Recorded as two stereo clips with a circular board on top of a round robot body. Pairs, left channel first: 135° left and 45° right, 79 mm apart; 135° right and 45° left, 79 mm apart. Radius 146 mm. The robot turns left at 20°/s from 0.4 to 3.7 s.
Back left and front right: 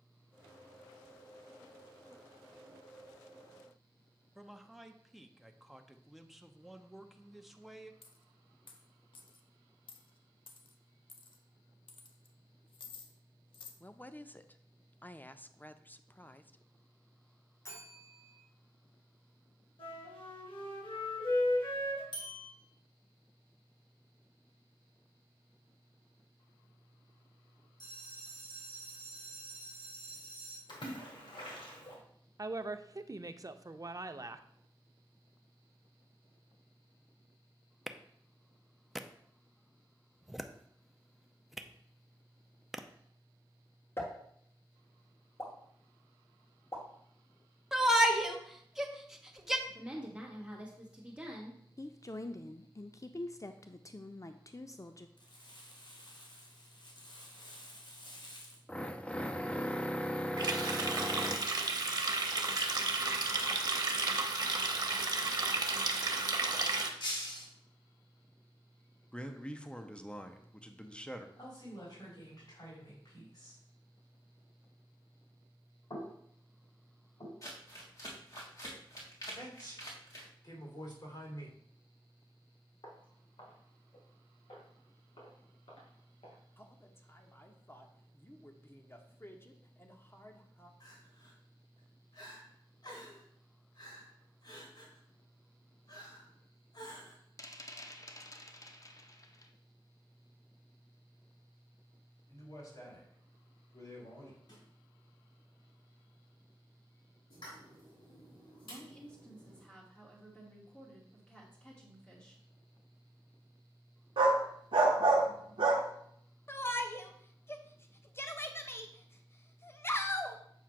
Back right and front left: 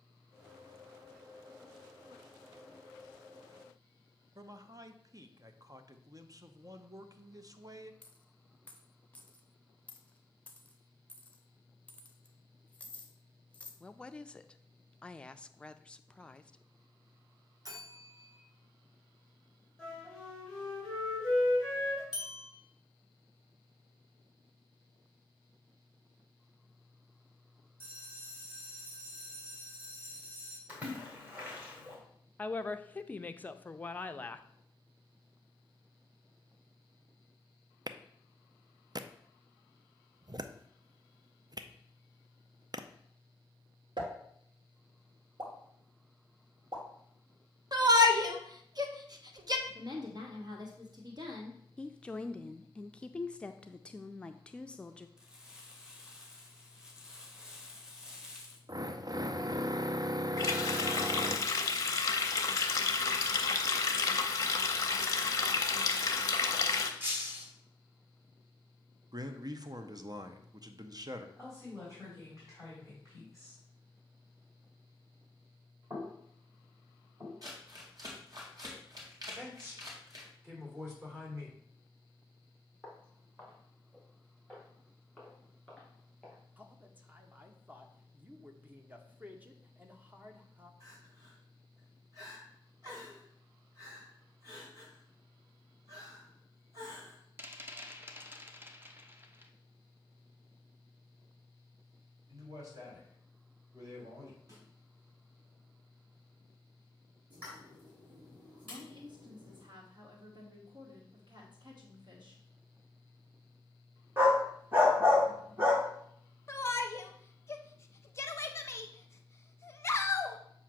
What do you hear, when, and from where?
4.3 s a man speaking: 45° left, 0.8 m
8.0 s a dropped coin: 150° left, 0.7 m
13.8 s a woman speaking: 165° left, 0.5 m
17.6 s a bell: 80° left, 2.5 m
19.8 s a flute: 135° left, 2.5 m
22.1 s a bell: 125° left, 2 m
27.8 s a bell: 115° left, 2.5 m
30.7 s a splash: 115° left, 1.8 m
32.4 s a woman speaking: 70° right, 0.6 m
37.9 s a clap: 45° left, 0.6 m
44.0 s a pop: 75° left, 1.3 m
47.7 s a shout: 40° left, 1.1 m
49.7 s a woman speaking: 30° left, 1.5 m
51.8 s a woman speaking: 155° left, 0.5 m
55.2 s crumpling: 125° left, 1.4 m
58.7 s a drill: 60° left, 0.5 m
60.4 s a running tap: 85° right, 0.7 m
67.0 s breaking glass: 110° left, 1.5 m
69.1 s a man speaking: 60° left, 0.7 m
71.4 s a woman speaking: 100° left, 3.5 m
75.9 s knocking: 95° left, 3 m
77.4 s crumpling: 90° left, 1.7 m
79.3 s a man speaking: 105° left, 3 m
82.8 s footsteps: 105° left, 1.5 m; by 86.4 s 135° left, 3.5 m
86.6 s a man speaking: 100° left, 1.0 m
90.8 s crying: 95° left, 3 m
97.4 s a rattle: 105° left, 0.8 m
102.3 s a man speaking: 90° left, 2.5 m
104.5 s a snare drum: 105° left, 2.5 m
107.3 s a pop: 115° left, 3 m
108.6 s a woman speaking: 60° left, 1.6 m
114.2 s a dog barking: 20° right, 0.6 m
116.5 s a shout: straight behind, 0.7 m